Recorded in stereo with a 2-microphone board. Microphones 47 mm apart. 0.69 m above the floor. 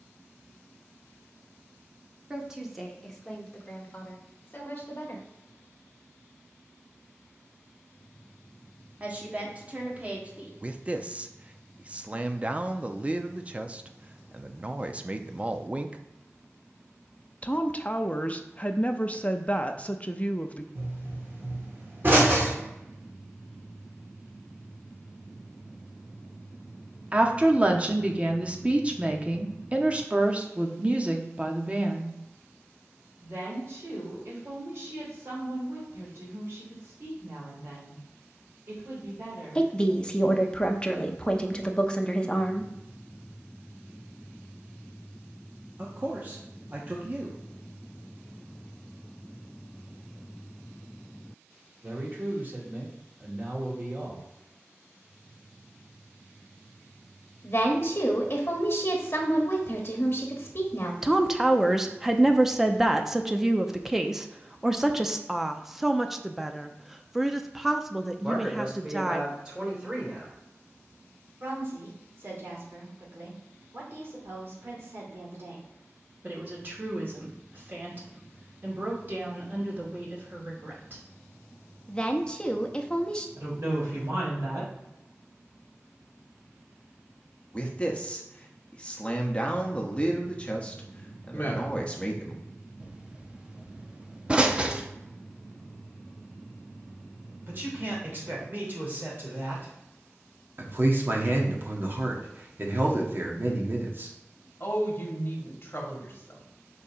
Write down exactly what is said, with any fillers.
"Rove Tuesday," exclaimed the grandfather. "So much the better." As she bent to turn a page, the... With this, he slammed down the lid of the chest, and the noise made them all wink. Tom Towers had never said that such a view of the... After luncheon began the speech-making, interspersed with music by the band. Then, too, if only she had someone with her to whom she could speak now and then, it would be better. "Take these," he ordered peremptorily, pointing to the books under his arm. "Of course, I took you." "Very true," said Mick, "and now we'll be off." Then, too, if only she had someone with her to whom she could speak now. Tom Towers had never said that such a view of the case, or such a... Ah, so much the better, for it is possible that you Margaret may have to die... About twenty-three now. "Bromsey," said Jasper, quickly, "what do you suppose Prince said the other day?" But it was a truism, a phantom, and broke down under the weight of her regret. Then, too, if only she... I don't know if he minded that. With this, he slammed down the lid of the chest, and the noise made them. "But you can't expect me to assent to that." I placed my hand upon the heart and held it there many minutes. "Oh, you needn't trouble yourself.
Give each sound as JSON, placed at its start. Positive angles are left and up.
{"t": 2.3, "sound": "a woman speaking", "side_deg": -20, "distance_m": 1.3}
{"t": 9.0, "sound": "a woman speaking", "side_deg": -30, "distance_m": 1.5}
{"t": 10.6, "sound": "a man speaking", "side_deg": -30, "distance_m": 0.5}
{"t": 17.4, "sound": "a woman speaking", "side_deg": 25, "distance_m": 0.6}
{"t": 20.8, "sound": "a pop", "side_deg": -50, "distance_m": 2.0}
{"t": 27.1, "sound": "a woman speaking", "side_deg": -25, "distance_m": 0.9}
{"t": 33.2, "sound": "a woman speaking", "side_deg": -70, "distance_m": 3.0}
{"t": 39.5, "sound": "a woman speaking", "side_deg": 15, "distance_m": 0.8}
{"t": 45.8, "sound": "a man speaking", "side_deg": -40, "distance_m": 0.9}
{"t": 51.8, "sound": "a man speaking", "side_deg": -40, "distance_m": 2.0}
{"t": 57.4, "sound": "a woman speaking", "side_deg": 45, "distance_m": 1.2}
{"t": 61.0, "sound": "a woman speaking", "side_deg": -10, "distance_m": 0.6}
{"t": 65.3, "sound": "a woman speaking", "side_deg": -5, "distance_m": 0.6}
{"t": 68.2, "sound": "a man speaking", "side_deg": -30, "distance_m": 3.0}
{"t": 71.4, "sound": "a woman speaking", "side_deg": -55, "distance_m": 2.5}
{"t": 76.2, "sound": "a woman speaking", "side_deg": -45, "distance_m": 2.0}
{"t": 81.9, "sound": "a woman speaking", "side_deg": 15, "distance_m": 0.8}
{"t": 83.4, "sound": "a woman speaking", "side_deg": -70, "distance_m": 3.0}
{"t": 87.5, "sound": "a man speaking", "side_deg": 20, "distance_m": 0.9}
{"t": 91.3, "sound": "a man speaking", "side_deg": 40, "distance_m": 1.5}
{"t": 92.8, "sound": "a pop", "side_deg": -25, "distance_m": 0.6}
{"t": 97.5, "sound": "a man speaking", "side_deg": -45, "distance_m": 2.5}
{"t": 100.6, "sound": "a man speaking", "side_deg": -50, "distance_m": 1.3}
{"t": 104.6, "sound": "a woman speaking", "side_deg": 45, "distance_m": 2.0}